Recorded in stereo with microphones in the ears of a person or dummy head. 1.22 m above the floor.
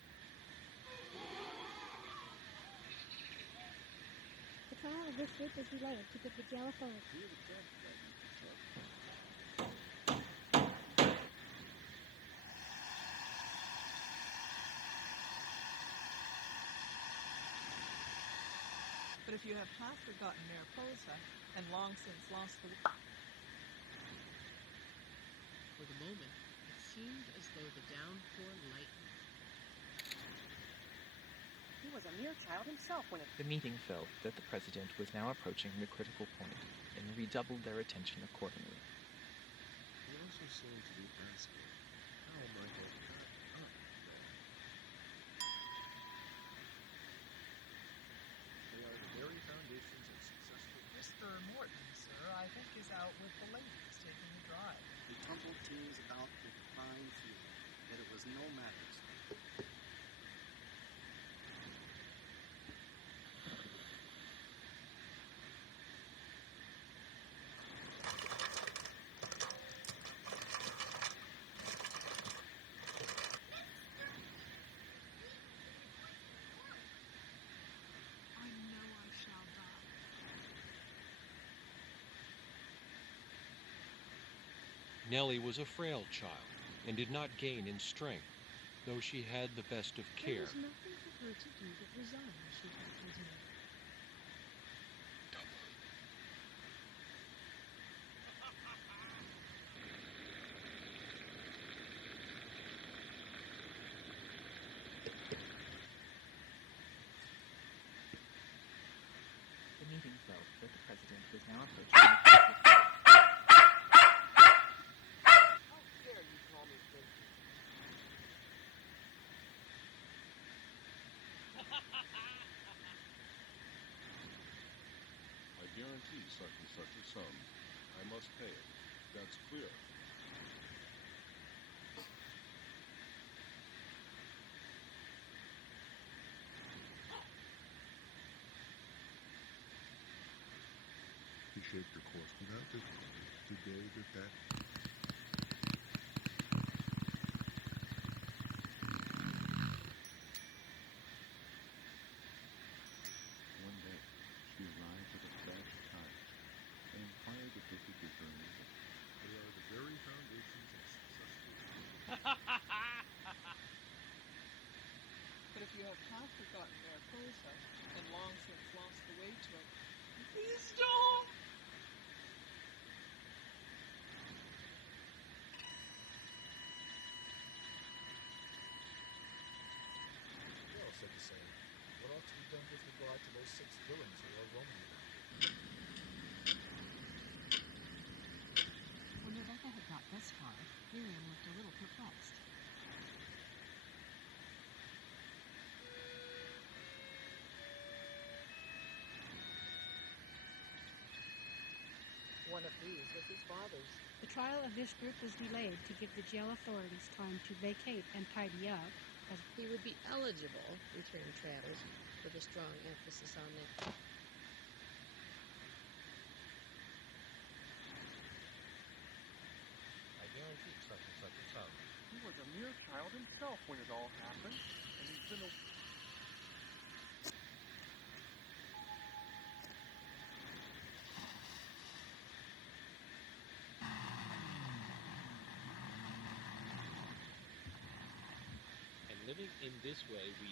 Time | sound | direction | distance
0.8 | a gasp | 5° right (ahead or behind) | ?
2.8 | a bird | 40° right (ahead or behind) | ?
4.7 | a woman speaking | 30° right (ahead or behind) | ?
7.1 | a man speaking | 55° right (ahead or behind) | ?
8.8 | hammering | 35° right (ahead or behind) | ?
12.3 | a hair dryer | 85° left | ?
19.3 | a woman speaking | 65° right (ahead or behind) | ?
22.9 | a clap | 60° left (ahead or behind) | ?
25.8 | a woman speaking | 5° right (ahead or behind) | ?
30.0 | a camera shutter | centre (ahead or behind) | ?
31.8 | a man speaking | 15° right (ahead or behind) | ?
33.4 | a man speaking | centre (ahead or behind) | ?
40.1 | a man speaking | 90° right | ?
45.4 | a clink | 75° right (ahead or behind) | ?
48.7 | a man speaking | 75° right (ahead or behind) | ?
50.9 | a woman speaking | 65° left (ahead or behind) | ?
55.1 | a man speaking | 85° right | ?
59.1 | tapping | 20° right (ahead or behind) | ?
63.2 | a splash | 30° right (ahead or behind) | ?
67.6 | a drawer | 70° right (ahead or behind) | ?
73.5 | a shout | 70° right (ahead or behind) | ?
78.3 | a woman speaking | 85° left | ?
85.0 | a man speaking | 5° left (ahead or behind) | ?
90.2 | a woman speaking | 50° right (ahead or behind) | ?
95.3 | whispering | 5° right (ahead or behind) | ?
98.2 | laughter | 65° right (ahead or behind) | ?
99.8 | boiling | 10° right (ahead or behind) | ?
104.9 | tapping | 45° right (ahead or behind) | ?
109.8 | a man speaking | 50° left (ahead or behind) | ?
111.9 | a dog barking | 50° left (ahead or behind) | ?
115.7 | a man speaking | 25° left (ahead or behind) | ?
121.5 | laughter | 30° left (ahead or behind) | ?
125.6 | a man speaking | 25° left (ahead or behind) | ?
132.0 | a snare drum | 20° left (ahead or behind) | ?
137.1 | a dog barking | 70° left (ahead or behind) | ?
141.6 | a man speaking | 55° left (ahead or behind) | ?
144.5 | a zipper | 50° right (ahead or behind) | ?
150.0 | a bicycle bell | 50° right (ahead or behind) | ?
153.6 | a man speaking | 60° right (ahead or behind) | ?
159.2 | a man speaking | 80° left | ?
162.1 | laughter | 5° right (ahead or behind) | ?
165.6 | a woman speaking | 25° left (ahead or behind) | ?
170.3 | crying | 75° right (ahead or behind) | ?
175.5 | a violin | 50° left (ahead or behind) | ?
180.7 | a man speaking | 80° left | ?
185.3 | ticking | 45° left (ahead or behind) | ?
189.2 | a woman speaking | 30° right (ahead or behind) | ?
195.8 | a violin | 50° left (ahead or behind) | ?
202.4 | a woman speaking | 25° right (ahead or behind) | ?
204.2 | a woman speaking | 45° left (ahead or behind) | ?
209.6 | a woman speaking | 45° right (ahead or behind) | ?
213.8 | a gunshot | centre (ahead or behind) | ?
220.2 | a man speaking | 35° right (ahead or behind) | ?
222.1 | a man speaking | 15° right (ahead or behind) | ?
224.5 | sawing | 85° left | ?
227.2 | tape being pulled | 15° left (ahead or behind) | ?
228.7 | a bell | 60° right (ahead or behind) | ?
231.0 | a splash | 90° left | ?
233.8 | a drill | 70° left (ahead or behind) | ?
239.1 | a man speaking | 30° right (ahead or behind) | ?